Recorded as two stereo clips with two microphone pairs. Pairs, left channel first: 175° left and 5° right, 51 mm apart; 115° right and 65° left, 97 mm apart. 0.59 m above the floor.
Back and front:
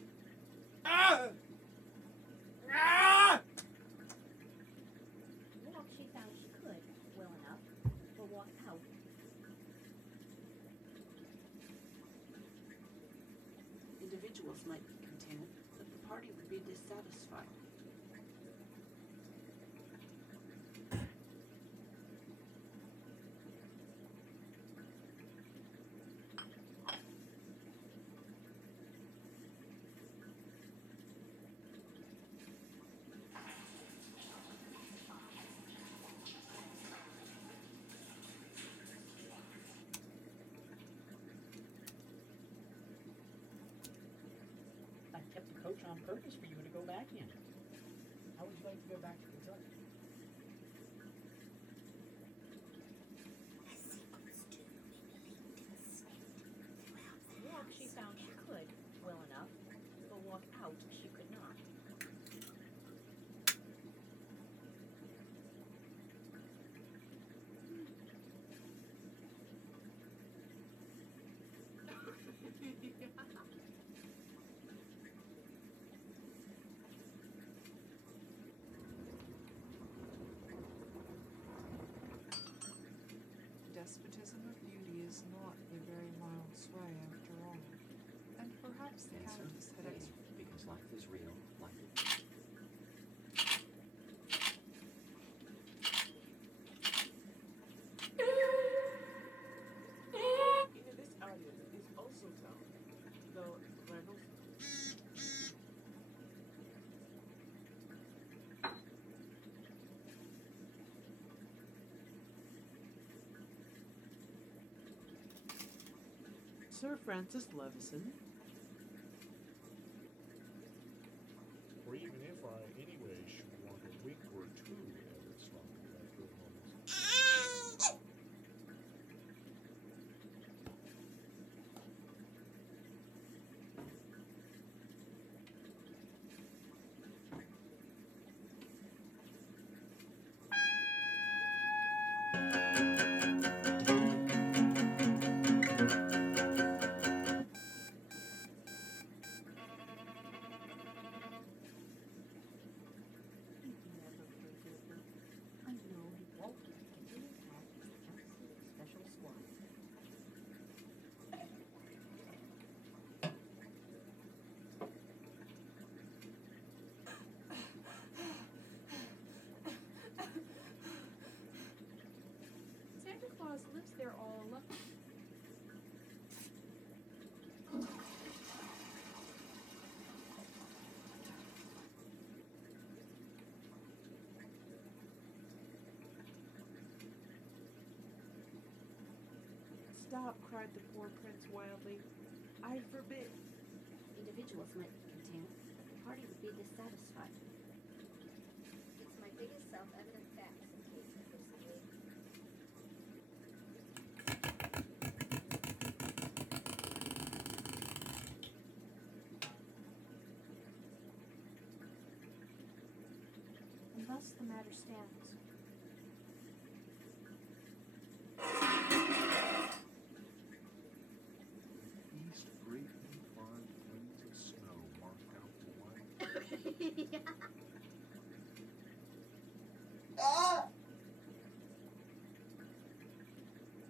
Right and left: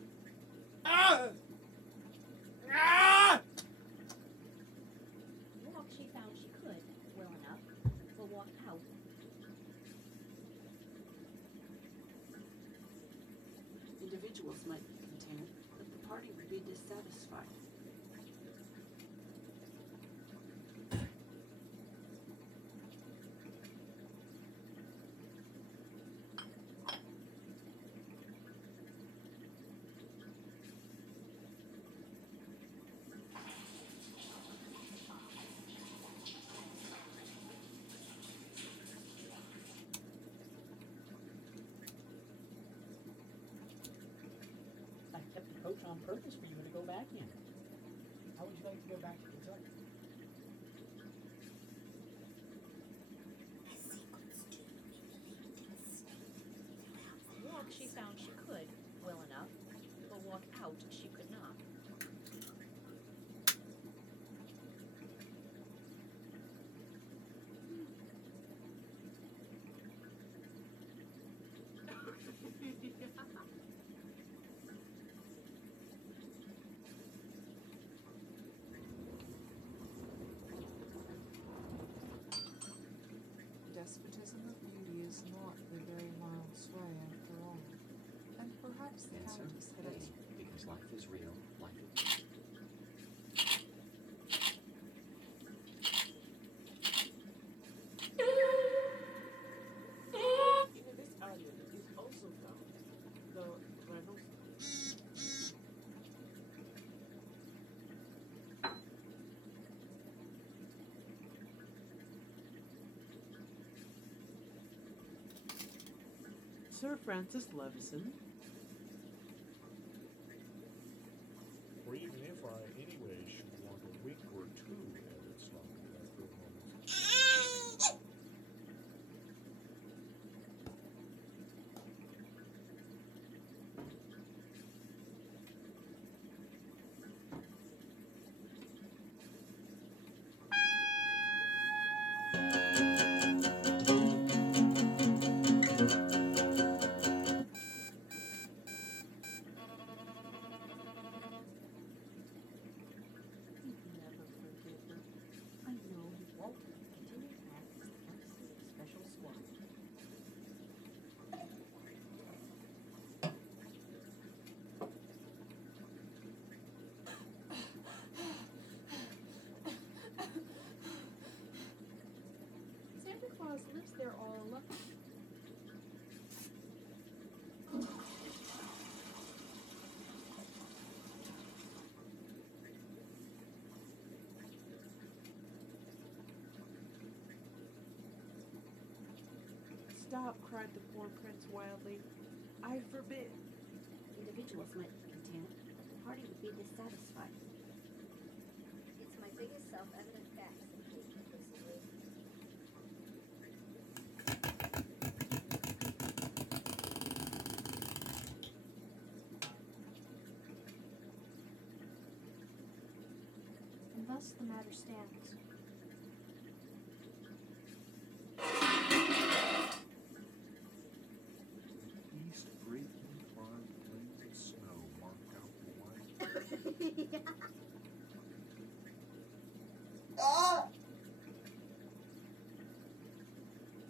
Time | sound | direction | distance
0.8 | a scream | 55° left | 1.4 m
3.6 | a squeak | 155° right | 0.5 m
5.6 | a woman speaking | 20° left | 0.8 m
7.8 | a thud | 95° right | 0.8 m
14.0 | a woman speaking | 100° left | 1.8 m
20.9 | breathing | 20° left | 0.9 m
26.4 | dishes clattering | 30° left | 0.6 m
33.3 | dripping | 50° left | 1.5 m
39.9 | scissors | 90° left | 0.5 m
45.1 | a man speaking | 85° right | 0.9 m
48.4 | a man speaking | 125° left | 1.3 m
53.6 | whispering | 100° left | 1.2 m
57.4 | a woman speaking | 160° left | 0.8 m
62.0 | a camera shutter | 70° left | 1.3 m
67.7 | throat clearing | 175° left | 1.1 m
71.9 | laughter | 50° right | 0.7 m
78.6 | snoring | 40° left | 0.9 m
82.3 | breaking glass | 85° left | 1.5 m
83.7 | a woman speaking | 70° left | 0.8 m
89.1 | a man speaking | 70° left | 1.4 m
92.0 | a camera shutter | 95° left | 0.7 m
98.2 | singing | 10° right | 1.0 m
100.7 | a woman speaking | 95° left | 1.9 m
104.6 | a phone buzzing | 110° left | 0.7 m
108.6 | a piano | 20° left | 1.4 m
115.0 | a crack | 25° left | 1.4 m
116.7 | a woman speaking | 155° right | 0.6 m
121.8 | a man speaking | 55° right | 0.7 m
126.9 | a baby crying | 75° left | 0.8 m
130.7 | an explosion | 65° right | 0.5 m
133.8 | a cupboard door | 105° left | 0.7 m
140.5 | a trumpet | 150° left | 0.8 m
142.3 | a guitar | 130° right | 0.5 m
147.5 | an alarm clock | 95° left | 0.7 m
149.5 | a violin | 85° right | 0.7 m
153.6 | a woman speaking | 45° right | 0.6 m
156.4 | a man speaking | 150° left | 0.9 m
161.3 | a clink | 120° left | 0.8 m
167.1 | breathing | 20° left | 1.3 m
173.0 | a woman speaking | 90° left | 1.2 m
174.7 | a snare drum | 130° right | 1.0 m
176.3 | tape being pulled | 110° left | 1.4 m
177.7 | a toilet flushing | 65° left | 1.3 m
189.9 | a woman speaking | 135° left | 0.6 m
194.2 | a woman speaking | 40° left | 0.9 m
199.0 | a woman speaking | 130° left | 1.4 m
204.0 | a zipper | 60° right | 0.6 m
209.4 | a snare drum | 120° left | 0.7 m
213.9 | a woman speaking | 15° left | 1.4 m
218.4 | dishes clattering | 20° right | 0.7 m
221.8 | a man speaking | 15° left | 0.6 m
226.2 | laughter | 50° left | 0.7 m
230.2 | a scream | 110° left | 1.0 m